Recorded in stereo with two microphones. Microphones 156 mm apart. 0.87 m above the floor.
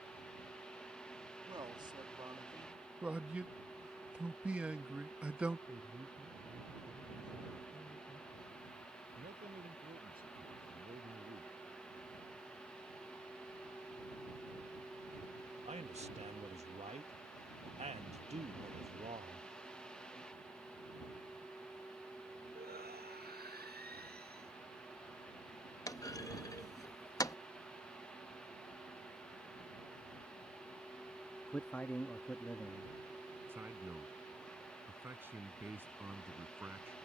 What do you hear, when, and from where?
1.4 s a man speaking: 25° right (ahead or behind)
3.0 s a man speaking: 10° right (ahead or behind)
5.7 s a man speaking: 25° right (ahead or behind)
9.2 s a man speaking: 70° right (ahead or behind)
15.7 s a man speaking: 45° right (ahead or behind)
22.6 s a shout: 85° right
25.9 s a clunk: 20° left (ahead or behind)
31.5 s a man speaking: 10° left (ahead or behind)
33.5 s a man speaking: 15° right (ahead or behind)